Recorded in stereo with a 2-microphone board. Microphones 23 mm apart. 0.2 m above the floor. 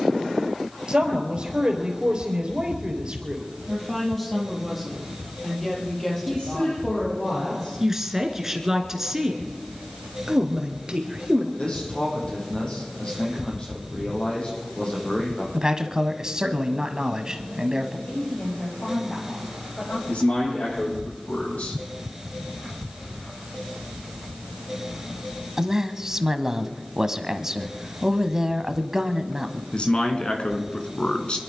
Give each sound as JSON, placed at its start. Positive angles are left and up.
{"t": 0.9, "sound": "a woman speaking", "side_deg": -40, "distance_m": 4.0}
{"t": 3.7, "sound": "a woman speaking", "side_deg": 15, "distance_m": 6.0}
{"t": 6.3, "sound": "a woman speaking", "side_deg": 40, "distance_m": 7.5}
{"t": 7.8, "sound": "a woman speaking", "side_deg": -20, "distance_m": 2.0}
{"t": 10.3, "sound": "a woman speaking", "side_deg": -40, "distance_m": 3.0}
{"t": 11.6, "sound": "a man speaking", "side_deg": 45, "distance_m": 7.0}
{"t": 15.5, "sound": "a man speaking", "side_deg": -30, "distance_m": 1.1}
{"t": 18.1, "sound": "a woman speaking", "side_deg": 65, "distance_m": 10.0}
{"t": 20.1, "sound": "a man speaking", "side_deg": 70, "distance_m": 8.0}
{"t": 25.6, "sound": "a man speaking", "side_deg": -20, "distance_m": 1.1}
{"t": 29.7, "sound": "a man speaking", "side_deg": 50, "distance_m": 2.5}